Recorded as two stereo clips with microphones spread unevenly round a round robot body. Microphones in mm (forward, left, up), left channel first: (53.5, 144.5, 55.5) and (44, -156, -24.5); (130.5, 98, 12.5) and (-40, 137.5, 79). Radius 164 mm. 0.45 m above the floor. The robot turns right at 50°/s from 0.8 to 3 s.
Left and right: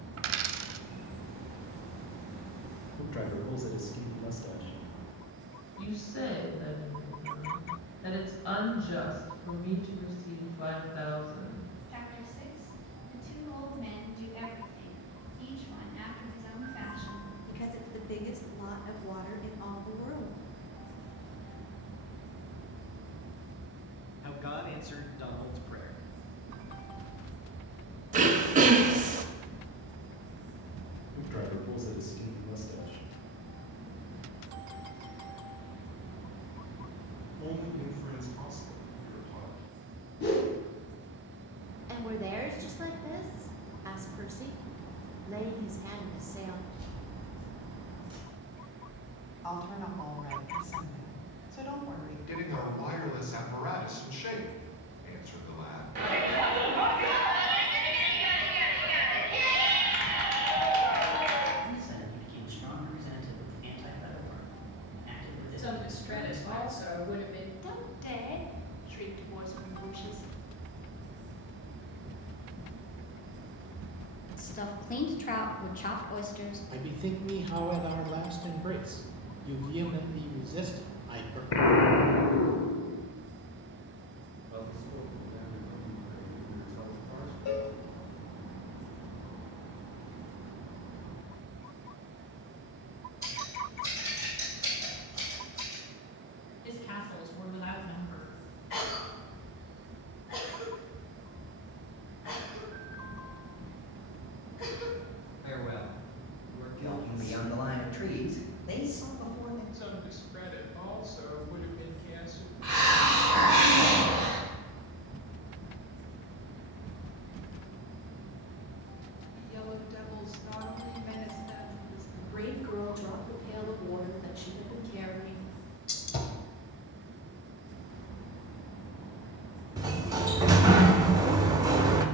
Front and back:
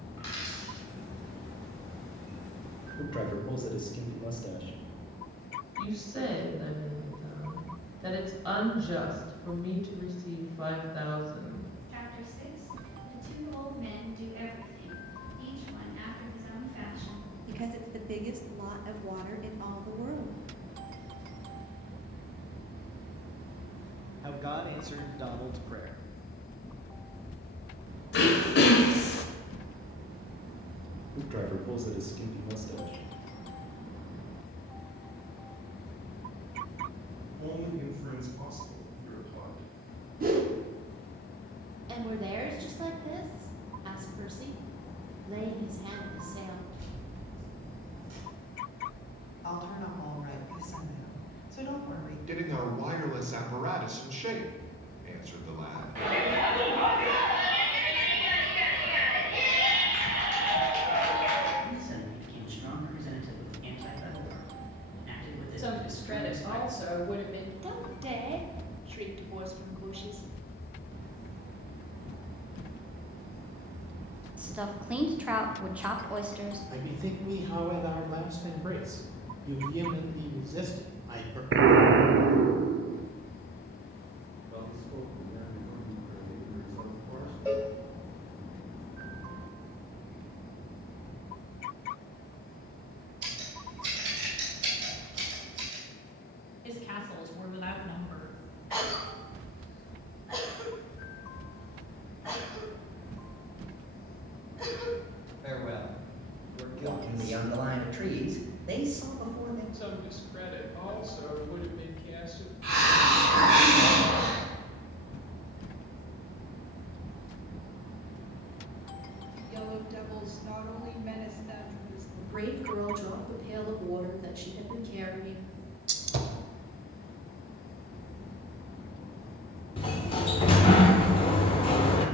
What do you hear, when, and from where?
0.2 s a dropped coin: 100° right, 0.5 m; by 0.9 s 95° right, 0.5 m
3.0 s a man speaking: 35° left, 1.7 m
5.8 s a woman speaking: 90° left, 2 m
11.9 s a woman speaking: 175° left, 3 m
17.5 s a woman speaking: 135° left, 0.7 m
24.2 s a man speaking: 80° left, 1.0 m
28.1 s throat clearing: 30° right, 0.6 m
31.1 s a man speaking: 100° left, 1.7 m
37.2 s a man speaking: 140° right, 3 m
40.2 s a whoosh: 140° left, 0.9 m
41.9 s a woman speaking: 110° right, 0.8 m
46.7 s keys jangling: 160° right, 1.5 m
49.4 s a woman speaking: 15° left, 2.5 m
52.3 s a man speaking: 105° left, 1.6 m
56.0 s a shout: 130° right, 1.2 m
61.6 s a man speaking: 160° right, 3 m
65.6 s a woman speaking: 50° left, 2.0 m
67.6 s a woman speaking: 100° left, 1.2 m
74.4 s a woman speaking: 30° left, 0.9 m
76.7 s a man speaking: 100° right, 0.8 m
81.5 s an explosion: 145° left, 0.6 m
84.5 s a man speaking: 135° right, 1.9 m
87.5 s a cowbell: 75° left, 2.5 m
93.2 s scissors: 175° right, 2.5 m
96.6 s a woman speaking: 25° left, 2.5 m
98.7 s a cough: 70° left, 2.5 m
105.4 s a man speaking: 65° left, 2 m
106.8 s a man speaking: 140° left, 1.9 m
109.7 s a woman speaking: 30° left, 2 m
112.6 s a hiss: 175° right, 3 m
119.3 s a woman speaking: 130° left, 1.3 m
122.2 s a woman speaking: 145° left, 1.3 m
125.9 s a gunshot: 150° left, 0.6 m
129.8 s a sliding door: 30° right, 0.6 m